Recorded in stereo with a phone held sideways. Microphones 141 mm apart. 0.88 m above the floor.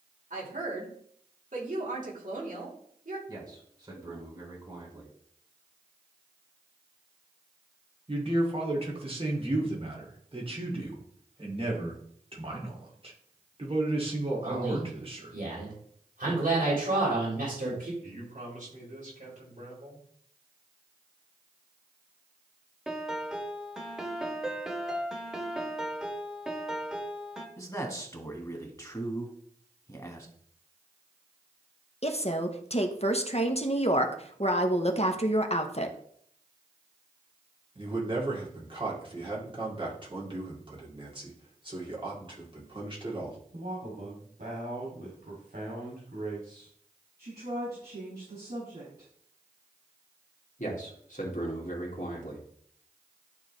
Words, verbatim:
I've heard, but you aren't a colonial. You're... Yes, said Bruno very quietly. Your dear father took the same view of the matter that you do, and never, to my knowledge, devoted a single hour Only, to the search. Yeah, I'm glad I trod on Master P... Do you promise me this, Captain Bramble? Is that story really true? He asked. If so, take first train to New York, where I will look after your outfit. He would never have been caught if he hadn't gone back to undo him, put in Nancy, so he oughtn't to have been punished at all. Wogglebug bowed with profound grace. She tried to change the subject. Yes, said Bruno very quietly.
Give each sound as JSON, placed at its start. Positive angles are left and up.
{"t": 0.3, "sound": "a woman speaking", "side_deg": -60, "distance_m": 3.0}
{"t": 3.3, "sound": "a man speaking", "side_deg": -25, "distance_m": 3.5}
{"t": 8.1, "sound": "a man speaking", "side_deg": -40, "distance_m": 2.5}
{"t": 14.4, "sound": "a man speaking", "side_deg": -70, "distance_m": 3.5}
{"t": 18.0, "sound": "a man speaking", "side_deg": -60, "distance_m": 3.5}
{"t": 22.9, "sound": "a piano", "side_deg": -5, "distance_m": 0.9}
{"t": 27.6, "sound": "a man speaking", "side_deg": 20, "distance_m": 1.4}
{"t": 32.0, "sound": "a woman speaking", "side_deg": 45, "distance_m": 0.8}
{"t": 37.8, "sound": "a man speaking", "side_deg": -35, "distance_m": 2.5}
{"t": 43.5, "sound": "a man speaking", "side_deg": -80, "distance_m": 2.5}
{"t": 47.2, "sound": "a woman speaking", "side_deg": -80, "distance_m": 4.5}
{"t": 50.6, "sound": "a man speaking", "side_deg": 55, "distance_m": 2.0}